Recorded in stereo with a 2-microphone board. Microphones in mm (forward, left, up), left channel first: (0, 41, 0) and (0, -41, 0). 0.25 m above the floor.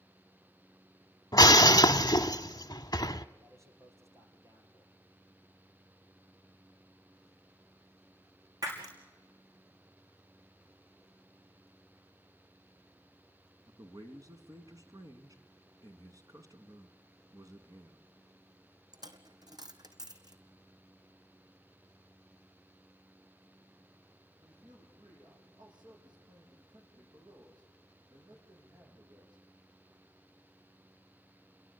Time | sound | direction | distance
1.3 | breaking glass | 50° left (ahead or behind) | 1.0 m
3.4 | a man speaking | 35° right (ahead or behind) | 5.5 m
8.6 | breaking glass | 50° right (ahead or behind) | 6 m
13.7 | a man speaking | 45° right (ahead or behind) | 3 m
18.9 | a dropped coin | 50° right (ahead or behind) | 1.8 m
24.4 | a man speaking | 65° right (ahead or behind) | 9.5 m